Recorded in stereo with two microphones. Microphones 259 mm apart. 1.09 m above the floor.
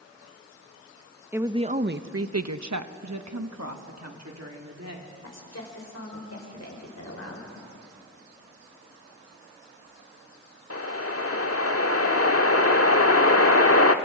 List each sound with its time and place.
1.3 s a woman speaking: 10° right (ahead or behind), 0.8 m; by 5.1 s 60° right (ahead or behind), 2.5 m
5.2 s a woman speaking: 65° left (ahead or behind), 5 m
10.7 s a whoosh: 60° left (ahead or behind), 1.0 m